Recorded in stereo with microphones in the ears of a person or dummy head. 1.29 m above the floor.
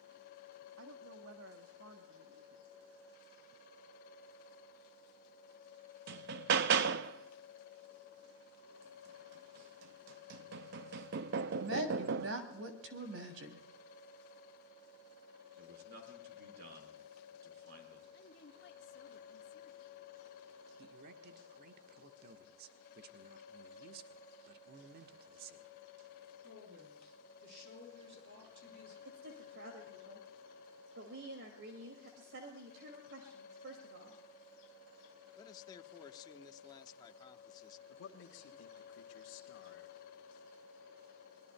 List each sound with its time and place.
0.8 s a woman speaking: 75° right (ahead or behind), 1.1 m
6.1 s hammering: 60° right (ahead or behind), 0.5 m
11.6 s a woman speaking: 85° right, 3 m
15.6 s a man speaking: 60° right (ahead or behind), 5.5 m
18.1 s a woman speaking: 60° left (ahead or behind), 1.4 m
20.8 s a man speaking: 55° right (ahead or behind), 1.4 m
26.4 s a woman speaking: 65° right (ahead or behind), 9 m
29.1 s a woman speaking: 70° right (ahead or behind), 2.5 m
35.4 s a man speaking: 25° left (ahead or behind), 1.2 m
37.9 s a man speaking: 85° left, 1.7 m